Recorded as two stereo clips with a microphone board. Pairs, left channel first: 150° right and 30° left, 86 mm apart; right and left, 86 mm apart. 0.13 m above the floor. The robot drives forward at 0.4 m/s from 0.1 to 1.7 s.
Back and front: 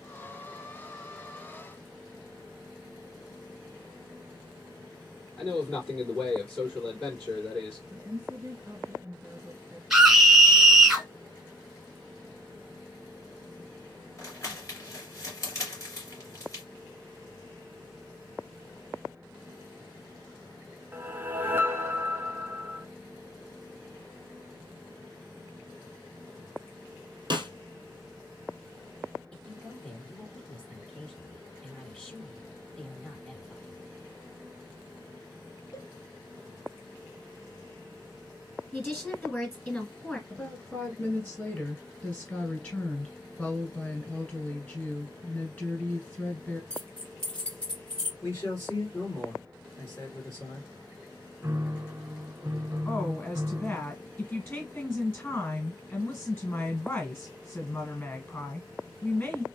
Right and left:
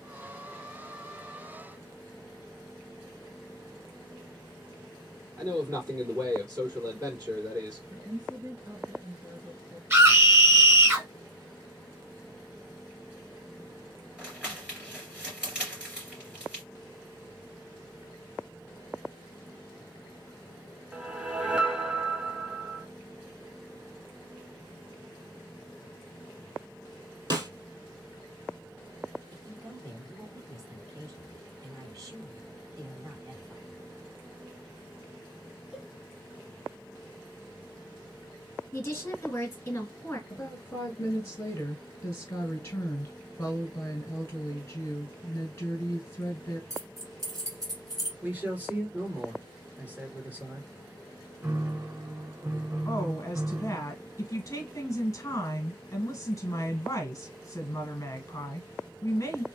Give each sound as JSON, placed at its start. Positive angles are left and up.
{"t": 5.4, "sound": "a man speaking", "azimuth_deg": 140, "distance_m": 3.0}
{"t": 7.9, "sound": "a woman speaking", "azimuth_deg": 80, "distance_m": 2.0}
{"t": 9.9, "sound": "a scream", "azimuth_deg": 110, "distance_m": 1.5}
{"t": 14.2, "sound": "crumpling", "azimuth_deg": 170, "distance_m": 2.5}
{"t": 20.9, "sound": "a whoosh", "azimuth_deg": 30, "distance_m": 0.6}
{"t": 27.3, "sound": "a snare drum", "azimuth_deg": 55, "distance_m": 1.1}
{"t": 29.3, "sound": "a woman speaking", "azimuth_deg": 135, "distance_m": 3.0}
{"t": 35.7, "sound": "a cowbell", "azimuth_deg": 165, "distance_m": 0.7}
{"t": 38.7, "sound": "a woman speaking", "azimuth_deg": -105, "distance_m": 1.7}
{"t": 40.3, "sound": "a woman speaking", "azimuth_deg": -95, "distance_m": 1.4}
{"t": 46.7, "sound": "keys jangling", "azimuth_deg": 130, "distance_m": 2.0}
{"t": 48.2, "sound": "a man speaking", "azimuth_deg": 165, "distance_m": 2.5}
{"t": 51.4, "sound": "a piano", "azimuth_deg": 65, "distance_m": 0.6}
{"t": 52.9, "sound": "a woman speaking", "azimuth_deg": -115, "distance_m": 1.6}